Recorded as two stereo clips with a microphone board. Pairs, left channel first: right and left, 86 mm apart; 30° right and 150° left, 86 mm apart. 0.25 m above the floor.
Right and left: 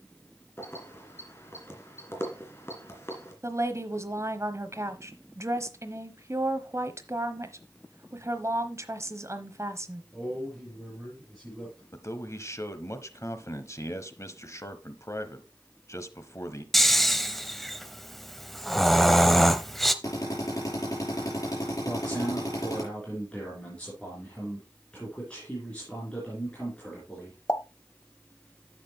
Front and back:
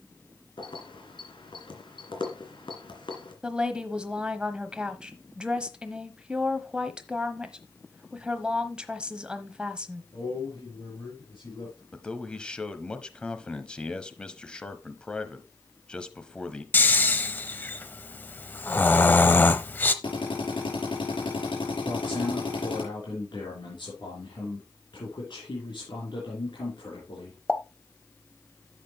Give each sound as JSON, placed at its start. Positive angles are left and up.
{"t": 0.6, "sound": "keys jangling", "azimuth_deg": -35, "distance_m": 2.5}
{"t": 3.4, "sound": "a woman speaking", "azimuth_deg": 80, "distance_m": 1.1}
{"t": 10.1, "sound": "a man speaking", "azimuth_deg": 0, "distance_m": 5.5}
{"t": 11.9, "sound": "a man speaking", "azimuth_deg": -105, "distance_m": 1.1}
{"t": 16.7, "sound": "snoring", "azimuth_deg": -5, "distance_m": 0.8}
{"t": 20.0, "sound": "a drill", "azimuth_deg": -45, "distance_m": 5.5}
{"t": 21.8, "sound": "a man speaking", "azimuth_deg": -15, "distance_m": 3.5}
{"t": 27.5, "sound": "a pop", "azimuth_deg": -100, "distance_m": 0.5}